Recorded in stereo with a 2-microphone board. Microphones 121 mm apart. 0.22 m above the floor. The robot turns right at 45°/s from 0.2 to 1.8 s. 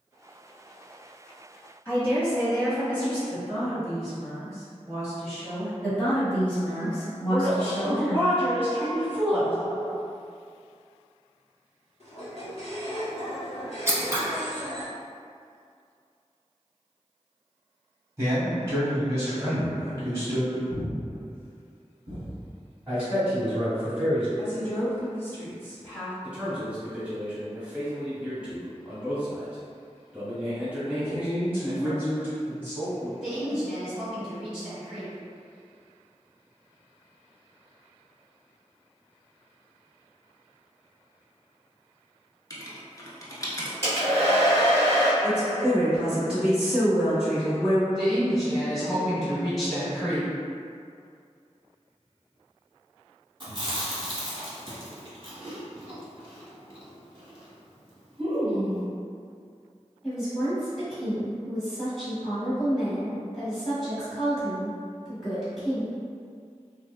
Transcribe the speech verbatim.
I dare say they are from mister The C. thought of these monks was to show The thought of these monks was to show him Roger is trying to fool us. Then, turning to Mister Underwood, who stood... I expect he was running for Fairies. As he drove through the streets, packed... The terms of this capitulation were faithfully adhered to on both sides. Dominé entered Nathan's and Windsor to console. The Englishman is hoping to reach that creek. It's very pleasant to be so well treated where... The Englishman is hoping to reach that creek. There was once a king who was such an honorable man that his subjects called him the Good King.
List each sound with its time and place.
1.9 s a woman speaking: 15° left (ahead or behind), 1.0 m
3.3 s a woman speaking: centre (ahead or behind), 1.9 m
5.8 s a woman speaking: 10° left (ahead or behind), 1.4 m
7.3 s a woman speaking: 15° right (ahead or behind), 1.9 m
12.0 s a squeak: 65° left (ahead or behind), 0.9 m
13.9 s scissors: 20° right (ahead or behind), 0.6 m
18.2 s a man speaking: 25° right (ahead or behind), 1.7 m
20.7 s breathing: 60° right (ahead or behind), 1.2 m
22.9 s a man speaking: 5° right (ahead or behind), 1.8 m
24.4 s a woman speaking: 20° left (ahead or behind), 1.0 m
26.2 s a man speaking: 10° right (ahead or behind), 1.0 m
30.9 s a man speaking: 20° right (ahead or behind), 1.0 m
33.2 s a woman speaking: 5° right (ahead or behind), 1.9 m
42.5 s writing: 30° left (ahead or behind), 0.6 m
43.8 s a hair dryer: 25° right (ahead or behind), 1.2 m
45.2 s a woman speaking: 5° right (ahead or behind), 1.6 m
47.9 s a woman speaking: centre (ahead or behind), 1.2 m
53.4 s chewing: 40° right (ahead or behind), 0.9 m
60.0 s a woman speaking: centre (ahead or behind), 1.7 m